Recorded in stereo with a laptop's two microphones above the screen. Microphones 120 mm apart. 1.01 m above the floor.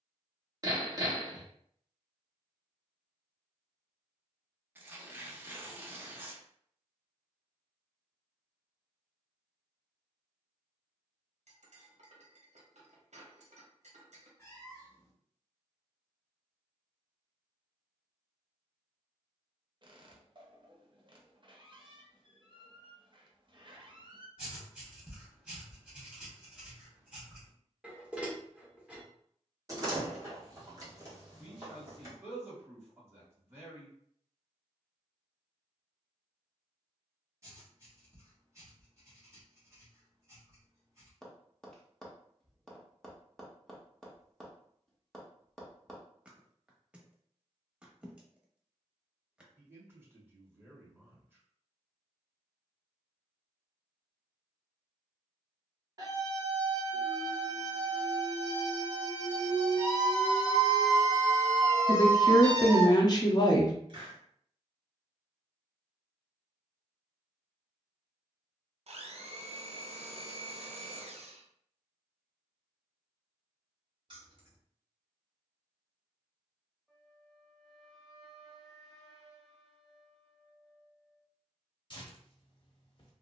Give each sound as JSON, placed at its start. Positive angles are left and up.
{"t": 0.6, "sound": "hammering", "side_deg": -30, "distance_m": 1.1}
{"t": 4.8, "sound": "tearing paper", "side_deg": -20, "distance_m": 0.6}
{"t": 11.5, "sound": "cutlery clinking", "side_deg": -75, "distance_m": 1.0}
{"t": 14.4, "sound": "a cat meowing", "side_deg": 25, "distance_m": 0.7}
{"t": 19.8, "sound": "a squeak", "side_deg": -40, "distance_m": 0.5}
{"t": 24.4, "sound": "writing", "side_deg": -10, "distance_m": 1.6}
{"t": 27.8, "sound": "dishes clattering", "side_deg": -10, "distance_m": 1.1}
{"t": 29.7, "sound": "a door slam", "side_deg": -30, "distance_m": 1.5}
{"t": 31.4, "sound": "a man speaking", "side_deg": -20, "distance_m": 1.9}
{"t": 37.4, "sound": "writing", "side_deg": -25, "distance_m": 1.4}
{"t": 41.2, "sound": "tapping", "side_deg": 5, "distance_m": 0.9}
{"t": 46.2, "sound": "a thud", "side_deg": -10, "distance_m": 0.8}
{"t": 49.6, "sound": "a man speaking", "side_deg": -20, "distance_m": 1.6}
{"t": 56.0, "sound": "a scream", "side_deg": -35, "distance_m": 1.0}
{"t": 61.9, "sound": "a woman speaking", "side_deg": 35, "distance_m": 0.8}
{"t": 63.9, "sound": "a hiss", "side_deg": -40, "distance_m": 1.0}
{"t": 68.9, "sound": "a blender", "side_deg": -60, "distance_m": 0.6}
{"t": 74.1, "sound": "keys jangling", "side_deg": -45, "distance_m": 1.6}
{"t": 76.9, "sound": "a flute", "side_deg": 5, "distance_m": 1.0}
{"t": 81.9, "sound": "tearing paper", "side_deg": 40, "distance_m": 0.9}